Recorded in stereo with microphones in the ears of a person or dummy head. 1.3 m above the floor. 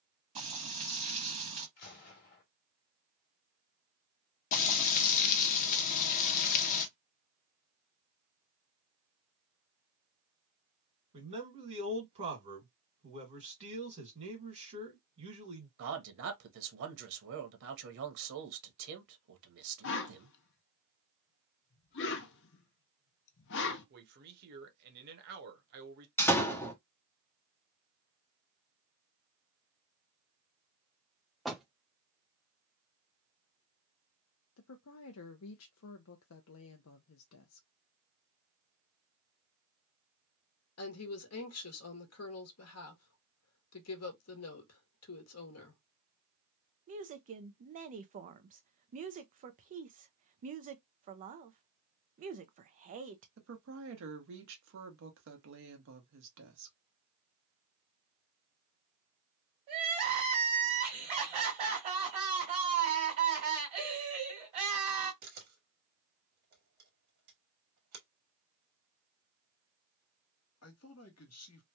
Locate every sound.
0.3 s frying: 30° right (ahead or behind), 1.8 m
1.8 s a gunshot: 50° left (ahead or behind), 1.3 m
4.5 s frying: 40° left (ahead or behind), 0.6 m
11.1 s a man speaking: 25° right (ahead or behind), 1.6 m
15.8 s a man speaking: 70° right (ahead or behind), 1.0 m
19.8 s a whoosh: 55° left (ahead or behind), 0.7 m
23.9 s a man speaking: 55° right (ahead or behind), 0.8 m
26.2 s a door slam: 20° left (ahead or behind), 0.7 m
31.4 s a door slam: 5° left (ahead or behind), 0.6 m
34.6 s a woman speaking: 75° left (ahead or behind), 0.5 m
40.8 s a woman speaking: 70° left (ahead or behind), 1.1 m
46.9 s a woman speaking: 30° right (ahead or behind), 0.5 m
53.4 s a woman speaking: 55° right (ahead or behind), 1.1 m
59.7 s crying: 25° right (ahead or behind), 1.7 m
65.2 s a camera shutter: 50° right (ahead or behind), 1.5 m
70.6 s a man speaking: 70° left (ahead or behind), 1.3 m